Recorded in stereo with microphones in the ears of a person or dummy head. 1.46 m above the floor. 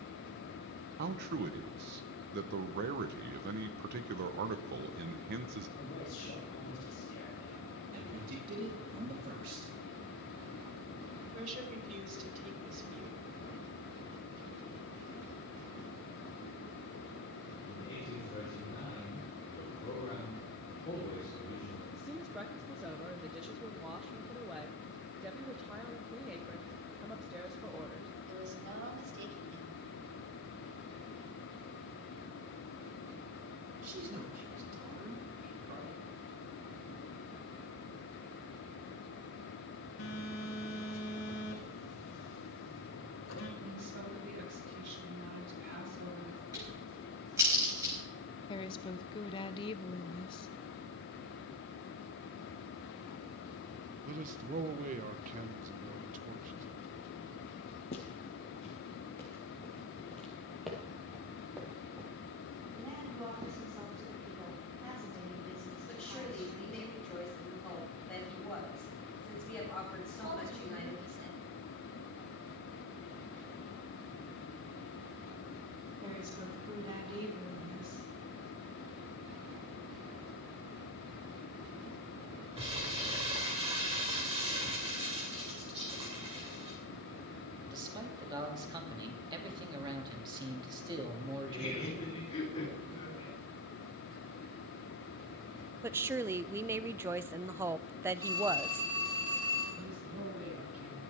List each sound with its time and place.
1.0 s a man speaking: 55° right (ahead or behind), 1.0 m
5.8 s a man speaking: 40° left (ahead or behind), 3.5 m
7.9 s a man speaking: 50° right (ahead or behind), 3 m
11.3 s a woman speaking: 45° right (ahead or behind), 4.5 m
17.7 s a man speaking: 30° left (ahead or behind), 4 m
21.9 s a woman speaking: 5° right (ahead or behind), 1.0 m
28.3 s a woman speaking: 70° right (ahead or behind), 3.5 m
33.8 s a man speaking: 50° right (ahead or behind), 8.5 m
40.0 s a phone buzzing: 70° left (ahead or behind), 3 m
43.6 s a woman speaking: 75° right (ahead or behind), 8 m
46.5 s a crack: 20° right (ahead or behind), 5 m
48.5 s a woman speaking: 30° left (ahead or behind), 0.7 m
54.0 s a man speaking: 45° right (ahead or behind), 1.0 m
57.9 s footsteps: 35° left (ahead or behind), 1.7 m; by 63.5 s 20° right (ahead or behind), 3.5 m
62.8 s a woman speaking: 20° right (ahead or behind), 4 m
65.9 s a woman speaking: 5° left (ahead or behind), 7.5 m
70.1 s a woman speaking: 80° right, 9 m
76.0 s a woman speaking: 30° right (ahead or behind), 5 m
82.6 s crumpling: 30° right (ahead or behind), 2.5 m
87.6 s a man speaking: 25° right (ahead or behind), 2.5 m
91.4 s laughter: 30° left (ahead or behind), 4 m
95.8 s a woman speaking: 15° right (ahead or behind), 0.6 m
98.2 s a phone ringing: 25° right (ahead or behind), 6.5 m
99.8 s a man speaking: 55° right (ahead or behind), 9 m